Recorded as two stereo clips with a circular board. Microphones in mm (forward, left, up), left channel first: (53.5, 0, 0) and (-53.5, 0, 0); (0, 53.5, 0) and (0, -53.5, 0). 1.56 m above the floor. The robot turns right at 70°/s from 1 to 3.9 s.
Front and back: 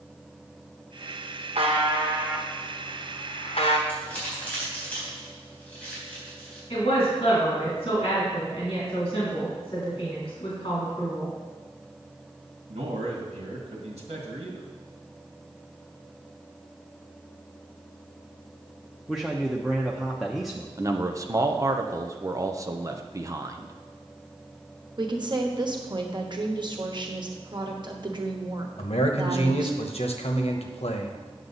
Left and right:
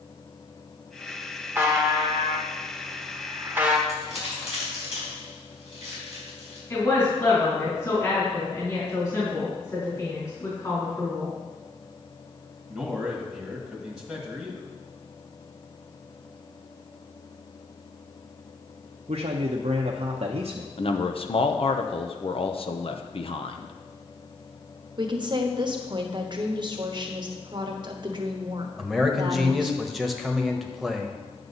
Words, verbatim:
"It was clever of it, so adequate and yet so simple," said the Phoenix, with calm approval. Nor, it appeared, could the inspector either. Wish I knew the brand of hop that he smoked. A number of small articles were also left behind. We can say at this point that dream distortion is the product of the dream work. American that genius is... was just coming into play.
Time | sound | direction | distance
1.6 | a buzzer | 160° right | 0.9 m
3.9 | crumpling | 75° left | 4 m
6.7 | a woman speaking | 40° left | 3.5 m
12.7 | a man speaking | 175° right | 1.8 m
19.1 | a man speaking | 90° right | 0.6 m
20.8 | a man speaking | 120° left | 0.8 m
25.0 | a woman speaking | 135° right | 1.1 m
28.8 | a man speaking | straight ahead | 1.1 m